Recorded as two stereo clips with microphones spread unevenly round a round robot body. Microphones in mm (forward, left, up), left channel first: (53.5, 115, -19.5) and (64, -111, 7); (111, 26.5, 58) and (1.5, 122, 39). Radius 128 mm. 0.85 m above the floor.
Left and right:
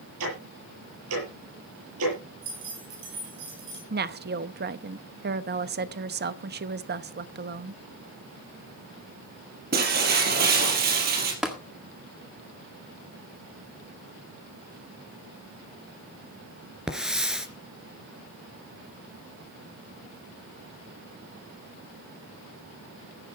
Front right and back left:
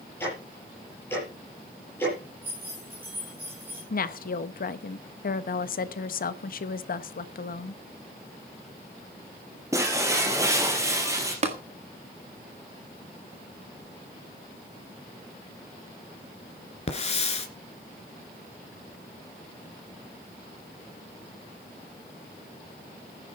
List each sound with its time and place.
0.2 s ticking: 120° right, 8 m
2.4 s keys jangling: 140° right, 6.5 m
3.9 s a woman speaking: 45° right, 1.0 m
9.7 s breaking glass: 140° right, 3.5 m
11.4 s tapping: 175° right, 1.7 m
16.9 s a hiss: straight ahead, 2.5 m